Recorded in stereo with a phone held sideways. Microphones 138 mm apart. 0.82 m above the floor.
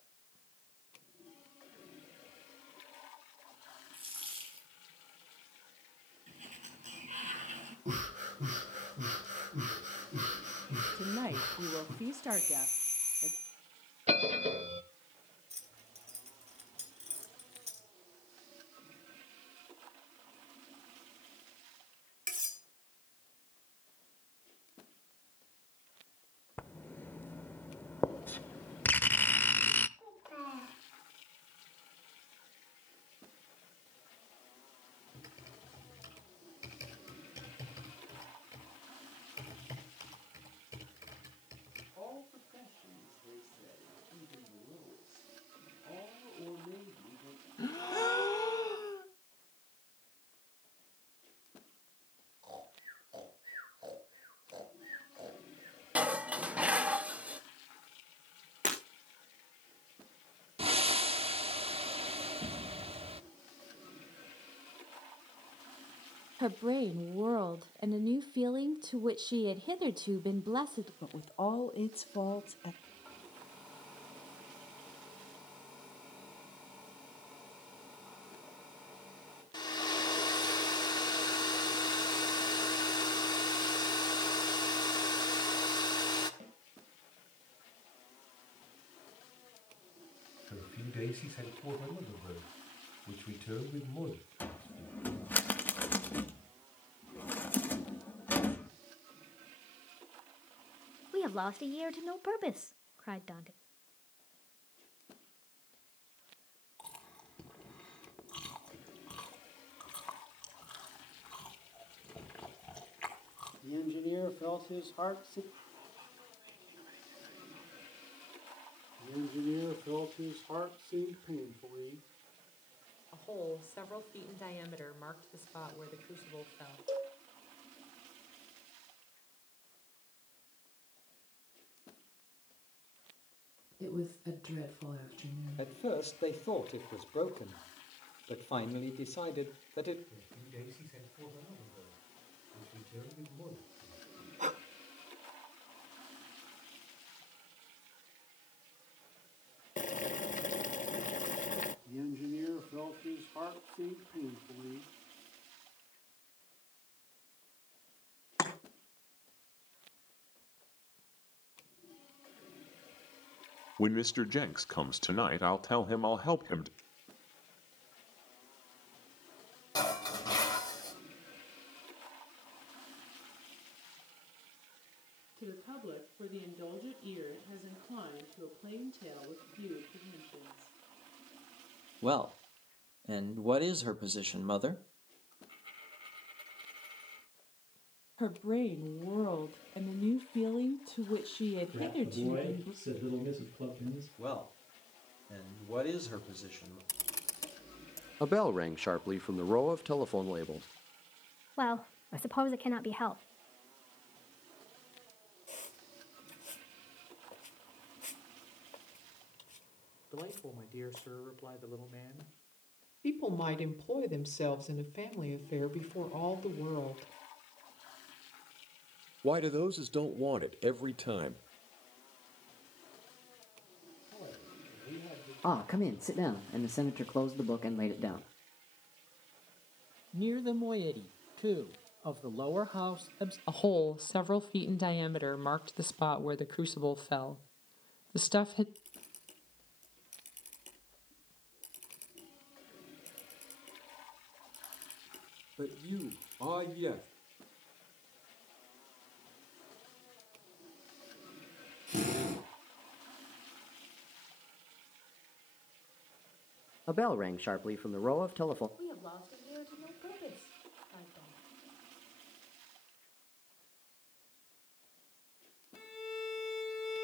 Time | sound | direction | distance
3.9 | a dropped coin | 45° right (ahead or behind) | 6 m
6.3 | a sliding door | 65° right (ahead or behind) | 7 m
7.8 | breathing | 70° right (ahead or behind) | 5.5 m
10.9 | a woman speaking | 20° right (ahead or behind) | 1.0 m
12.3 | a doorbell | 45° right (ahead or behind) | 3 m
14.1 | a bell | 55° right (ahead or behind) | 1.0 m
15.5 | keys jangling | 55° right (ahead or behind) | 3 m
22.3 | cutlery clinking | 80° right | 2 m
26.6 | writing | 15° left (ahead or behind) | 0.5 m
30.0 | a child speaking | 10° right (ahead or behind) | 4.5 m
35.1 | typing on a keyboard | 25° right (ahead or behind) | 6 m
42.0 | a woman speaking | 30° right (ahead or behind) | 9.5 m
47.6 | a gasp | 30° left (ahead or behind) | 1.3 m
52.4 | snoring | 35° right (ahead or behind) | 4 m
56.0 | dishes clattering | 10° right (ahead or behind) | 0.6 m
58.6 | breaking glass | 75° right (ahead or behind) | 7.5 m
60.6 | breathing | 45° right (ahead or behind) | 0.7 m
66.4 | a woman speaking | 35° right (ahead or behind) | 0.6 m
71.0 | a woman speaking | 45° left (ahead or behind) | 0.8 m
72.8 | a hair dryer | 5° right (ahead or behind) | 7 m
79.5 | a hair dryer | 35° left (ahead or behind) | 1.4 m
86.4 | a snare drum | 70° right (ahead or behind) | 4 m
90.5 | a man speaking | 10° left (ahead or behind) | 4.5 m
94.4 | a cupboard door | 15° left (ahead or behind) | 1.2 m
101.1 | a woman speaking | 5° right (ahead or behind) | 0.7 m
106.8 | chewing | 10° left (ahead or behind) | 3 m
113.6 | a man speaking | 35° left (ahead or behind) | 2 m
115.5 | whispering | 30° right (ahead or behind) | 7 m
119.0 | a man speaking | 35° right (ahead or behind) | 2.5 m
123.1 | a woman speaking | 15° left (ahead or behind) | 2.5 m
126.9 | a cowbell | 35° right (ahead or behind) | 2.5 m
133.7 | a woman speaking | 30° right (ahead or behind) | 9.5 m
135.6 | a man speaking | 50° left (ahead or behind) | 1.6 m
140.1 | a man speaking | 10° right (ahead or behind) | 8.5 m
144.4 | breathing | 65° right (ahead or behind) | 0.6 m
149.8 | boiling | 75° left (ahead or behind) | 0.5 m
151.8 | a man speaking | 15° right (ahead or behind) | 1.7 m
158.4 | chopping | 25° left (ahead or behind) | 3 m
163.8 | a man speaking | 30° left (ahead or behind) | 0.6 m
166.8 | a finger snap | 15° left (ahead or behind) | 3 m
169.8 | dishes clattering | 30° left (ahead or behind) | 3 m
175.4 | a woman speaking | 45° right (ahead or behind) | 8 m
182.0 | a man speaking | 45° right (ahead or behind) | 0.9 m
185.3 | a dropped coin | 40° right (ahead or behind) | 8 m
188.2 | a woman speaking | 45° left (ahead or behind) | 1.0 m
191.7 | a man speaking | 80° right | 7 m
194.2 | a man speaking | 10° left (ahead or behind) | 1.8 m
196.9 | a camera shutter | 25° left (ahead or behind) | 3.5 m
198.2 | a man speaking | centre (ahead or behind) | 0.5 m
201.6 | a woman speaking | 10° left (ahead or behind) | 0.5 m
205.5 | a squeak | 65° left (ahead or behind) | 1.1 m
210.1 | a man speaking | 20° left (ahead or behind) | 2 m
213.0 | a woman speaking | 60° left (ahead or behind) | 2.5 m
219.2 | a man speaking | 45° right (ahead or behind) | 0.6 m
224.1 | a man speaking | 55° left (ahead or behind) | 3 m
225.4 | a man speaking | 20° left (ahead or behind) | 0.9 m
230.1 | a man speaking | 35° right (ahead or behind) | 0.6 m
233.5 | a woman speaking | 35° left (ahead or behind) | 0.7 m
238.8 | a camera shutter | 70° right (ahead or behind) | 5.5 m
245.6 | a man speaking | 40° right (ahead or behind) | 1.5 m
251.9 | a drill | 85° right | 9 m
256.9 | a man speaking | 15° left (ahead or behind) | 0.7 m
258.8 | a woman speaking | 35° left (ahead or behind) | 3 m
265.8 | a violin | 5° right (ahead or behind) | 4 m